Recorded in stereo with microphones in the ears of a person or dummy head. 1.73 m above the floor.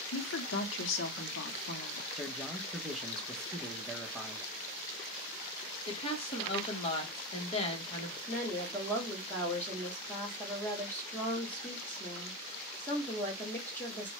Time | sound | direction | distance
0.1 | a woman speaking | 70° left (ahead or behind) | 0.7 m
2.1 | a man speaking | 10° left (ahead or behind) | 0.8 m
5.9 | a woman speaking | 35° left (ahead or behind) | 1.1 m
8.3 | a woman speaking | 15° left (ahead or behind) | 1.1 m